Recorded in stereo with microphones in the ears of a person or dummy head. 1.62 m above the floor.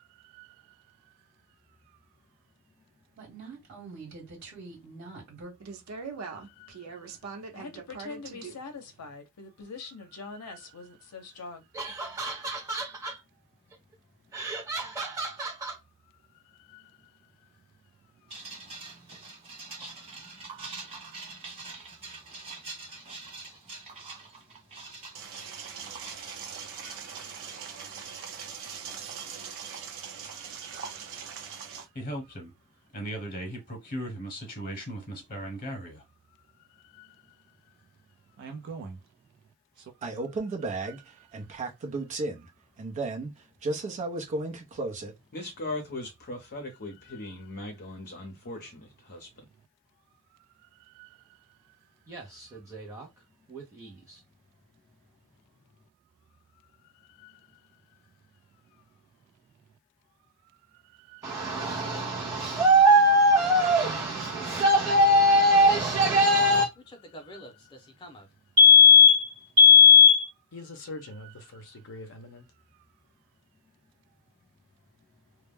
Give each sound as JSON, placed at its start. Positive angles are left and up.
{"t": 3.2, "sound": "a woman speaking", "side_deg": -50, "distance_m": 1.3}
{"t": 5.6, "sound": "a woman speaking", "side_deg": -75, "distance_m": 0.8}
{"t": 7.5, "sound": "a woman speaking", "side_deg": 75, "distance_m": 0.6}
{"t": 11.7, "sound": "laughter", "side_deg": -15, "distance_m": 1.0}
{"t": 18.3, "sound": "dripping", "side_deg": -35, "distance_m": 1.7}
{"t": 25.1, "sound": "boiling", "side_deg": -65, "distance_m": 0.7}
{"t": 31.9, "sound": "a man speaking", "side_deg": 45, "distance_m": 0.9}
{"t": 38.4, "sound": "a man speaking", "side_deg": -55, "distance_m": 0.5}
{"t": 40.0, "sound": "a man speaking", "side_deg": -40, "distance_m": 0.7}
{"t": 45.3, "sound": "a man speaking", "side_deg": 45, "distance_m": 0.7}
{"t": 52.1, "sound": "a man speaking", "side_deg": -15, "distance_m": 0.6}
{"t": 61.2, "sound": "a shout", "side_deg": -20, "distance_m": 0.5}
{"t": 66.8, "sound": "a man speaking", "side_deg": 20, "distance_m": 0.6}
{"t": 68.6, "sound": "a fire alarm", "side_deg": -25, "distance_m": 1.4}
{"t": 70.5, "sound": "a man speaking", "side_deg": 55, "distance_m": 0.6}